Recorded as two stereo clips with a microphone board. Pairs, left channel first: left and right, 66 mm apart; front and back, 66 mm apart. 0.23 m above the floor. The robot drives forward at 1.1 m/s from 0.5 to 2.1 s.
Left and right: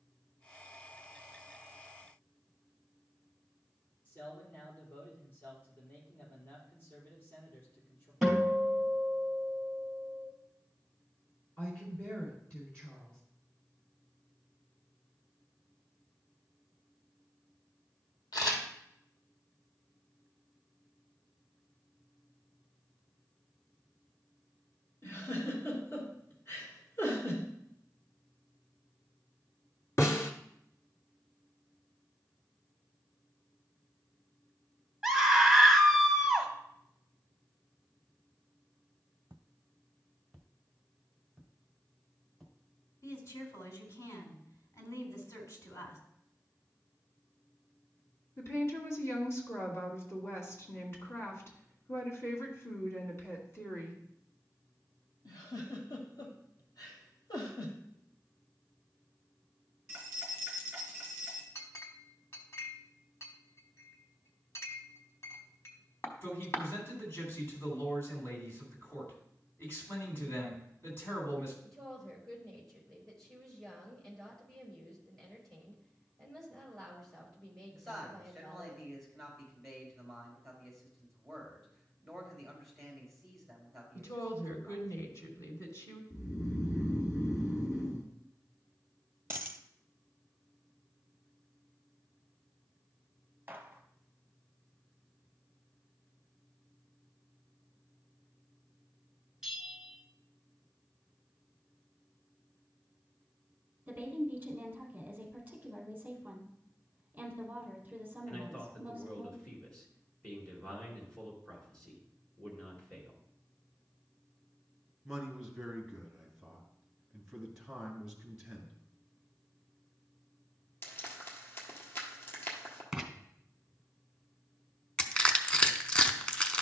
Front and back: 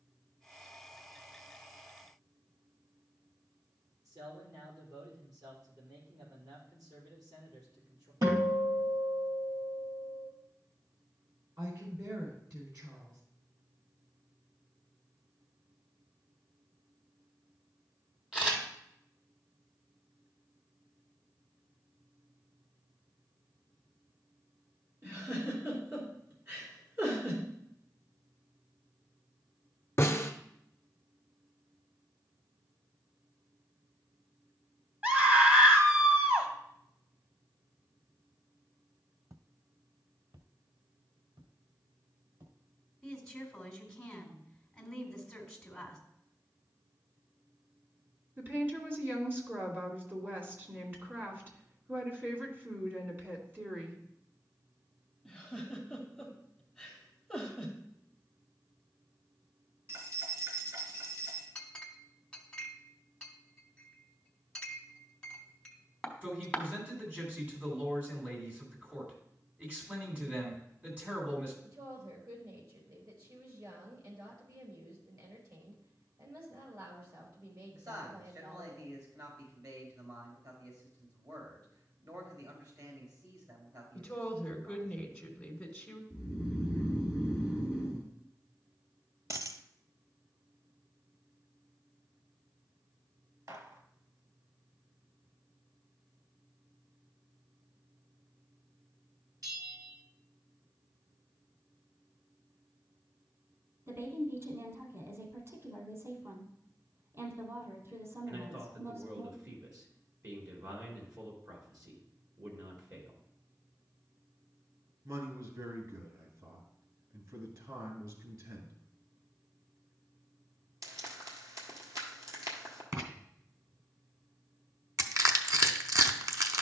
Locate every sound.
4.0 s a man speaking: 150° left, 4.5 m
8.2 s a guitar: 175° right, 4 m
11.6 s a woman speaking: 160° left, 3 m
18.3 s a camera shutter: 100° left, 2.5 m
25.0 s a giggle: 135° left, 3 m
30.0 s a snare drum: 50° left, 0.9 m
35.0 s a scream: 165° right, 1.1 m
39.3 s footsteps: 140° right, 0.6 m; by 42.5 s straight behind, 2.5 m
43.0 s a woman speaking: 85° left, 2.5 m
48.4 s a woman speaking: 130° left, 2.5 m
55.2 s a giggle: 90° left, 2 m
59.9 s keys jangling: 160° right, 2.5 m
61.5 s a clink: 75° left, 1.0 m
66.2 s a man speaking: 125° left, 2 m
71.6 s a woman speaking: 175° left, 3.5 m
77.8 s a man speaking: 175° left, 4.5 m
84.0 s a woman speaking: 75° left, 1.7 m
86.1 s snoring: 100° left, 2.0 m
89.3 s a dropped coin: 140° right, 0.7 m
93.5 s a gunshot: 145° right, 1.0 m
99.4 s a bell: 165° right, 1.1 m
103.9 s a woman speaking: 150° right, 2.5 m
108.3 s a man speaking: 165° left, 2.5 m
115.0 s a man speaking: 170° right, 2.5 m
120.8 s frying: 145° left, 1.5 m
122.9 s writing: 170° right, 1.1 m
125.0 s crushing: 160° left, 0.7 m